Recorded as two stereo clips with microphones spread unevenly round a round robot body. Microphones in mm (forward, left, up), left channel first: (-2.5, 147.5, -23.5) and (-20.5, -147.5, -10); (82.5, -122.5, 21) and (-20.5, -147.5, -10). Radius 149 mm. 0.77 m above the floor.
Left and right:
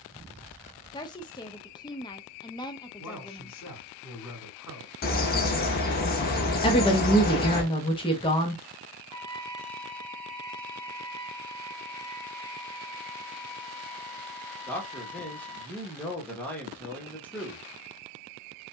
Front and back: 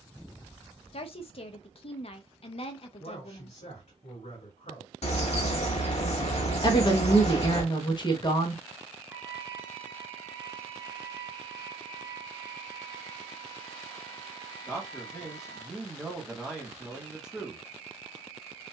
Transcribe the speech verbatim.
Darcy stared at the keen knife and then at the well, dead woman. She said we're rather pro. Everybody knew the errand on which he had gone. Doctor Finch, you know that I am telling the truth.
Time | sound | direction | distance
0.9 | a woman speaking | 20° left | 0.5 m
3.0 | a man speaking | 50° left | 3 m
5.0 | a bird | 25° left | 0.7 m
6.6 | a woman speaking | 40° left | 0.9 m
9.1 | a trumpet | 115° right | 1.4 m
14.7 | a man speaking | 160° left | 1.1 m